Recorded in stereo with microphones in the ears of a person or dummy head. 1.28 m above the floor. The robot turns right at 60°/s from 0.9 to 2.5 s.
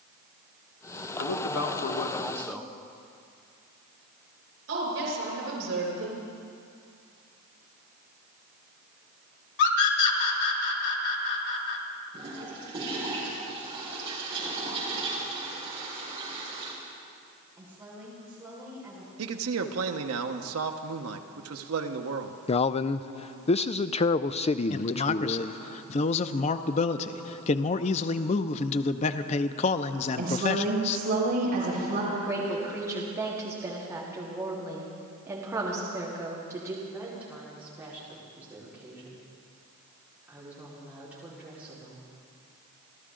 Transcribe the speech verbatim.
What about the wood also? Oh, yes, I have observed them. And slowly, slowly, as if He could see her plainly now in the soft moonlight, which was flooding the world. Galvin, this is a terrible city in, in which democracy, we live. Those of marked ability can more easily move into the better-paid callings and, and professions. Slowly, slowly, as a fluffy, grateful creature thanked his benefactor warmly and promised Therko to do. Bedtime especially was their occasion. I was not allowed to undress alone.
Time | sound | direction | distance
1.2 | a man speaking | 95° left | 1.4 m
4.7 | a woman speaking | 80° right | 6.5 m
9.6 | a scream | 65° left (ahead or behind) | 3 m
12.1 | a toilet flushing | 25° right (ahead or behind) | 4.5 m
17.6 | a woman speaking | 10° right (ahead or behind) | 5 m
19.2 | a man speaking | 70° right (ahead or behind) | 1.0 m
22.5 | a man speaking | 35° left (ahead or behind) | 0.5 m
24.7 | a man speaking | 35° left (ahead or behind) | 0.6 m
30.2 | a woman speaking | 45° right (ahead or behind) | 5.5 m
32.1 | a woman speaking | 15° right (ahead or behind) | 1.9 m
36.9 | a woman speaking | 10° right (ahead or behind) | 4.5 m